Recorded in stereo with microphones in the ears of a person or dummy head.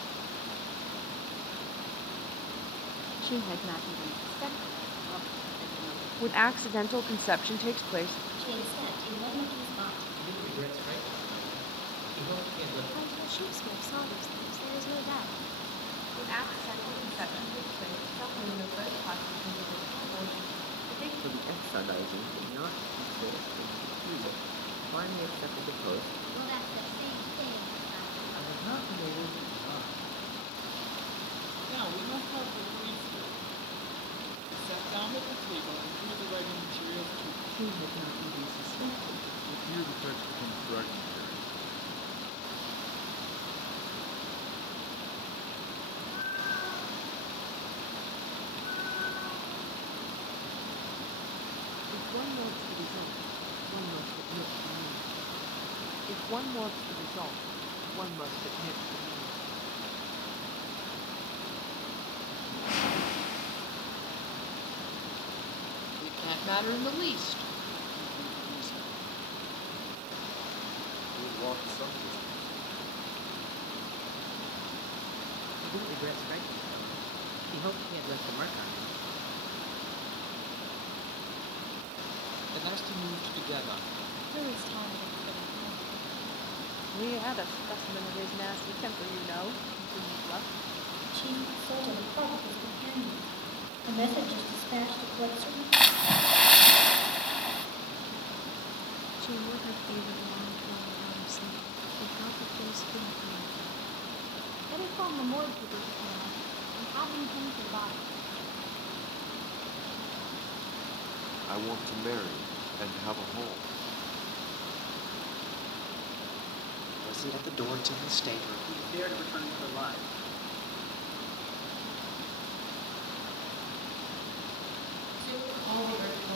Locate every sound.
3.2 s a woman speaking: 20° left (ahead or behind), 0.6 m; by 6.1 s 10° right (ahead or behind), 4 m
6.2 s a woman speaking: 5° left (ahead or behind), 0.6 m
8.4 s a woman speaking: 30° right (ahead or behind), 5.5 m
10.2 s a man speaking: 60° right (ahead or behind), 4.5 m
12.9 s a woman speaking: 60° left (ahead or behind), 1.0 m
16.1 s a woman speaking: 5° right (ahead or behind), 8.5 m
21.2 s a man speaking: 65° right (ahead or behind), 1.5 m
26.3 s a woman speaking: 70° right (ahead or behind), 1.5 m
28.4 s a man speaking: 50° left (ahead or behind), 2 m
31.7 s a man speaking: 30° right (ahead or behind), 3 m
37.5 s a woman speaking: 60° right (ahead or behind), 1.8 m
39.7 s a man speaking: 65° left (ahead or behind), 0.9 m
45.9 s a cat meowing: 35° left (ahead or behind), 9.5 m
51.9 s a woman speaking: 60° right (ahead or behind), 0.8 m
56.1 s a woman speaking: centre (ahead or behind), 1.0 m
62.5 s a whoosh: 40° left (ahead or behind), 0.8 m
66.0 s a woman speaking: 30° left (ahead or behind), 2.5 m
71.2 s a man speaking: 30° left (ahead or behind), 1.8 m
75.6 s a man speaking: 60° right (ahead or behind), 1.1 m
82.5 s a man speaking: 25° right (ahead or behind), 1.7 m
84.3 s a woman speaking: 30° right (ahead or behind), 2 m
86.9 s a woman speaking: 10° left (ahead or behind), 0.6 m
91.0 s a woman speaking: 35° right (ahead or behind), 6 m
95.7 s a splash: 5° left (ahead or behind), 2.5 m
99.2 s a woman speaking: 65° left (ahead or behind), 1.7 m
104.7 s a woman speaking: 30° right (ahead or behind), 1.4 m
111.5 s a man speaking: 10° right (ahead or behind), 0.8 m
117.0 s a man speaking: 30° left (ahead or behind), 3.5 m
118.7 s a man speaking: 10° left (ahead or behind), 3 m
125.2 s a woman speaking: 65° right (ahead or behind), 7.5 m